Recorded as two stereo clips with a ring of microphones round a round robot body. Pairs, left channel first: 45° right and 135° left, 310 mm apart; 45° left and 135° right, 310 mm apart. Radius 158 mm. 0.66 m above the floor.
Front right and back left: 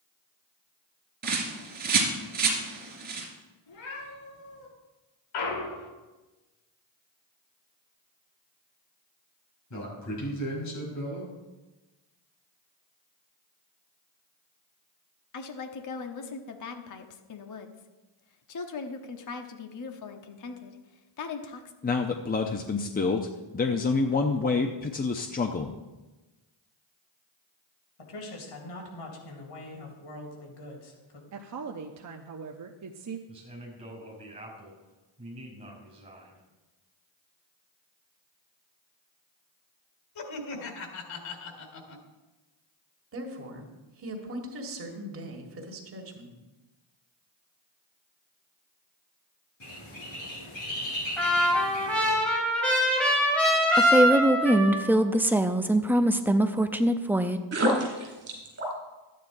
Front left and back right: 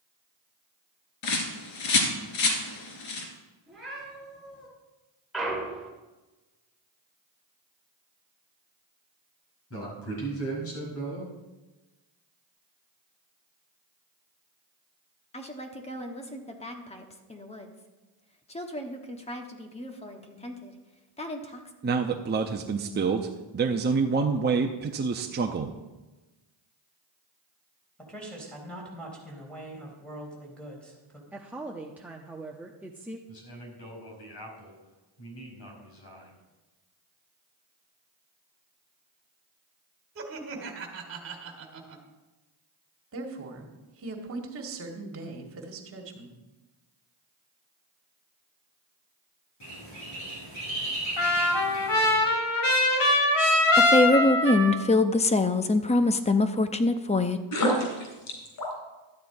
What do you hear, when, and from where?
1.2 s a bird: 70° left, 2.5 m
3.7 s a cat meowing: 45° right, 6 m
5.3 s a clunk: 45° right, 2.0 m
9.7 s a man speaking: 5° right, 6 m
15.3 s a woman speaking: 25° right, 1.1 m
21.8 s a man speaking: 95° right, 0.7 m
28.0 s a man speaking: 40° right, 3.5 m
31.3 s a woman speaking: 140° left, 0.8 m
33.3 s a man speaking: 60° left, 5 m
40.1 s laughter: 80° right, 2.5 m
43.1 s a woman speaking: straight behind, 1.9 m
49.6 s a bird: 5° left, 6.5 m
51.2 s a trumpet: 40° left, 2 m
53.8 s a woman speaking: 60° left, 0.6 m
57.5 s a splash: 75° left, 3 m